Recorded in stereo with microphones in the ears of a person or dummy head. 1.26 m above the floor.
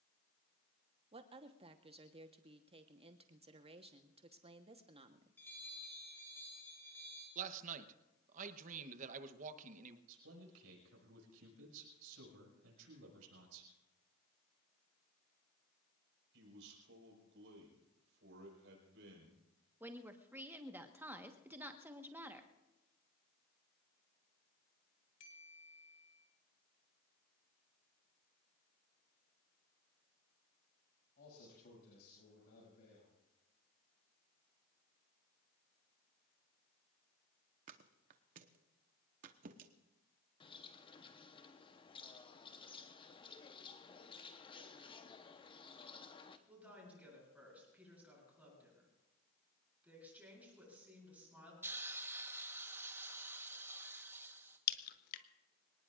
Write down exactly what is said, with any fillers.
What other factors are there to be taken into consideration to explain this phenomenon? Last night, I dreamed that I was walking in a splendid cake covered with cupids, silver, and true lovers' knots. He was full of glee, for it had been. When you were free and without ties, it did not so much matter. All such protests were without avail. We'll dine together first. Peter's got a club dinner. They exchanged what seemed a smile.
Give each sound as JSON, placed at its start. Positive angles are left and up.
{"t": 1.1, "sound": "a woman speaking", "side_deg": -30, "distance_m": 1.1}
{"t": 5.4, "sound": "a bell", "side_deg": 10, "distance_m": 4.5}
{"t": 7.3, "sound": "a man speaking", "side_deg": -45, "distance_m": 1.0}
{"t": 10.1, "sound": "a man speaking", "side_deg": -80, "distance_m": 6.0}
{"t": 16.3, "sound": "a man speaking", "side_deg": -70, "distance_m": 4.5}
{"t": 19.8, "sound": "a woman speaking", "side_deg": -10, "distance_m": 1.3}
{"t": 25.2, "sound": "a bell", "side_deg": 35, "distance_m": 1.7}
{"t": 31.2, "sound": "a man speaking", "side_deg": 55, "distance_m": 6.5}
{"t": 37.7, "sound": "a thud", "side_deg": -45, "distance_m": 1.0}
{"t": 40.4, "sound": "a bird", "side_deg": 25, "distance_m": 0.9}
{"t": 46.5, "sound": "a woman speaking", "side_deg": -5, "distance_m": 9.0}
{"t": 51.6, "sound": "a hiss", "side_deg": -10, "distance_m": 1.2}
{"t": 54.7, "sound": "a crack", "side_deg": 50, "distance_m": 1.0}